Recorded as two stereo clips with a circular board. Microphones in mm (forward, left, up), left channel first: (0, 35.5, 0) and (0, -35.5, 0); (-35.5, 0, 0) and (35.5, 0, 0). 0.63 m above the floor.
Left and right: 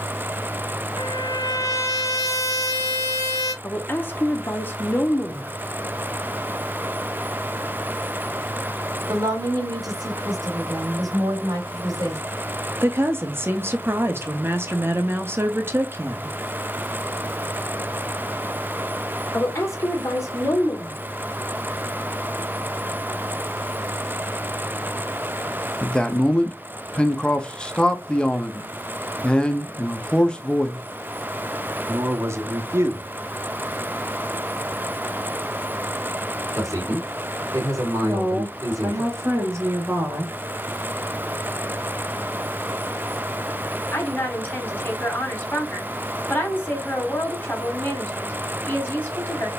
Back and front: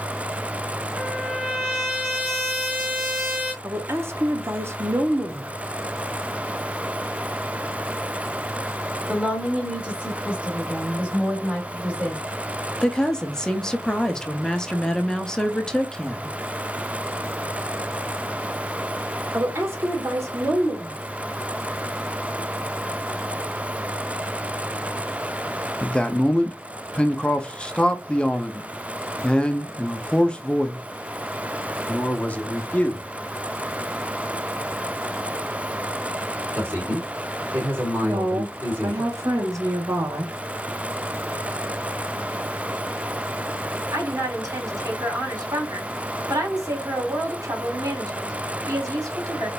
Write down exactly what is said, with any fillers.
I will ask you guys no more. The longing of me to see Crystal again was more than I could resist. The cousin seemed surprised when Master Meadowmouse overtook him. I will ask your advice no more. At that moment, Pencroft stopped the yawning, and in a hoarse voice, nor was it with you. Proceed. It has a mild no, and pleasing. I have friends nearby. I do not intend to take her honors from her, but I will save her a world of trouble and management. Be as useful to her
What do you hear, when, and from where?
1.0 s a trumpet: 75° left, 1.7 m
3.6 s a woman speaking: 40° left, 0.9 m
9.1 s a woman speaking: 75° right, 2.5 m
12.8 s a woman speaking: 105° right, 0.7 m
19.3 s a woman speaking: 50° left, 2 m
25.8 s a man speaking: 135° left, 0.6 m
31.9 s a man speaking: 120° right, 0.8 m
36.5 s a man speaking: 55° right, 2.5 m
38.0 s a woman speaking: 40° right, 2 m
43.9 s a woman speaking: 30° left, 2 m